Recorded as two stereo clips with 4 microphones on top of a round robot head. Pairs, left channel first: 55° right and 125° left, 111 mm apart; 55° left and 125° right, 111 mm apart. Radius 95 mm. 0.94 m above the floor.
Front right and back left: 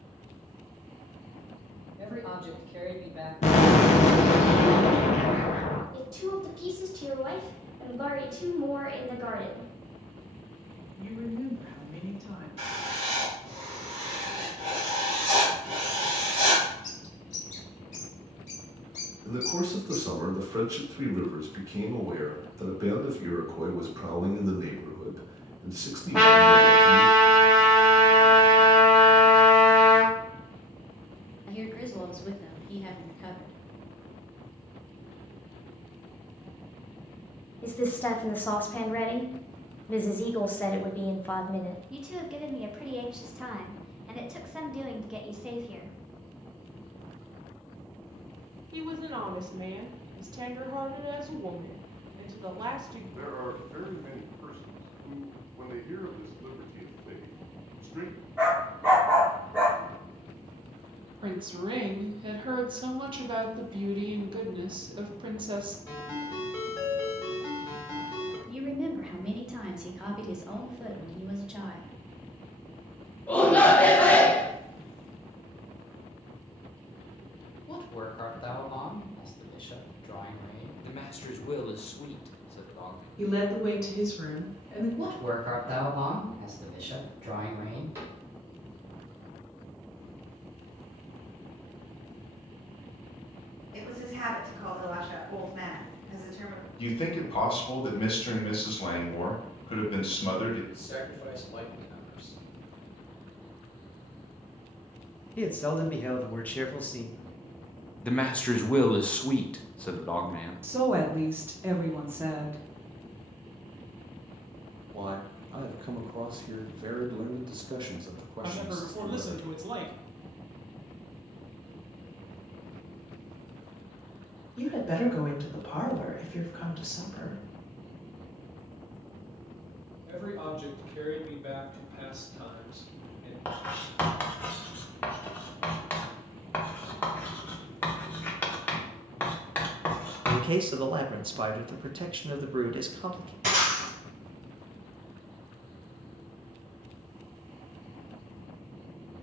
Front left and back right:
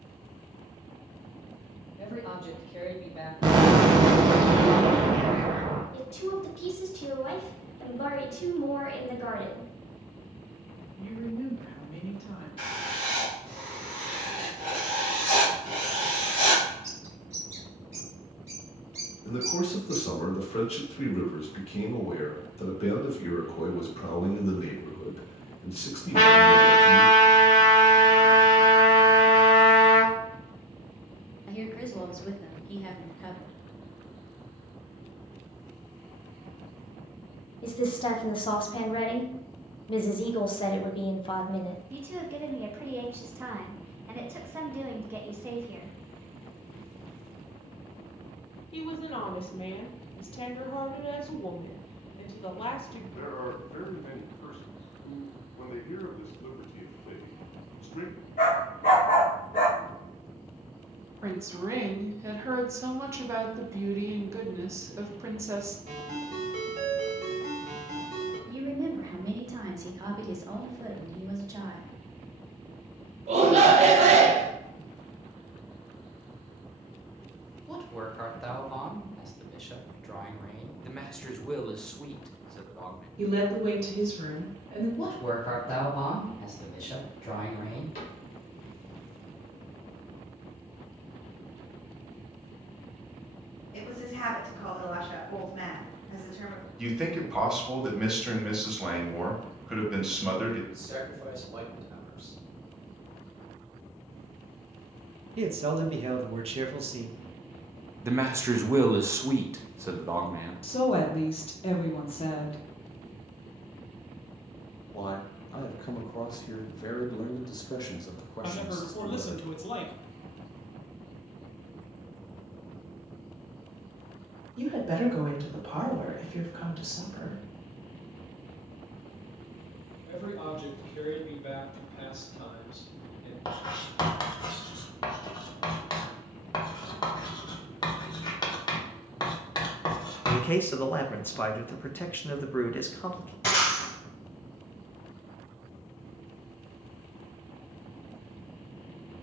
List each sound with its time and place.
2.0 s a man speaking: 60° left, 1.6 m
3.4 s an explosion: 75° right, 0.5 m
5.9 s a woman speaking: 75° left, 1.5 m
11.0 s a woman speaking: 70° left, 1.5 m
12.6 s writing: 95° left, 1.9 m
16.8 s a bird: 60° right, 0.6 m
19.2 s a man speaking: 70° left, 1.1 m
26.1 s a trumpet: 40° left, 0.6 m
31.5 s a woman speaking: straight ahead, 0.8 m
37.6 s a woman speaking: 20° left, 0.6 m
41.9 s a woman speaking: 160° right, 0.7 m
48.7 s a woman speaking: 80° left, 0.6 m
53.1 s a man speaking: 60° left, 0.7 m
58.4 s a dog barking: 50° left, 0.7 m
61.2 s a woman speaking: 170° left, 0.7 m
65.9 s a ringtone: 125° right, 1.3 m
68.5 s a woman speaking: 155° right, 0.9 m
73.3 s a shout: 130° right, 0.6 m
77.7 s a man speaking: 35° right, 0.8 m
80.8 s a man speaking: 30° right, 0.6 m
83.2 s a woman speaking: 120° right, 1.6 m
85.0 s a man speaking: 95° left, 1.6 m
88.0 s a cupboard door: 60° left, 0.7 m
93.7 s a woman speaking: 80° left, 1.7 m
96.8 s a man speaking: 45° right, 1.0 m
100.7 s a man speaking: 70° right, 1.4 m
105.4 s a man speaking: 125° right, 0.6 m
108.0 s a man speaking: 115° right, 0.5 m
110.6 s a woman speaking: 60° left, 0.8 m
114.9 s a man speaking: 95° left, 0.7 m
118.4 s a man speaking: 75° left, 0.7 m
124.6 s a woman speaking: 135° right, 1.6 m
130.1 s a man speaking: 70° left, 1.7 m
133.4 s writing: 15° left, 0.6 m
140.2 s a man speaking: 120° left, 0.5 m
143.4 s breaking glass: 120° left, 1.6 m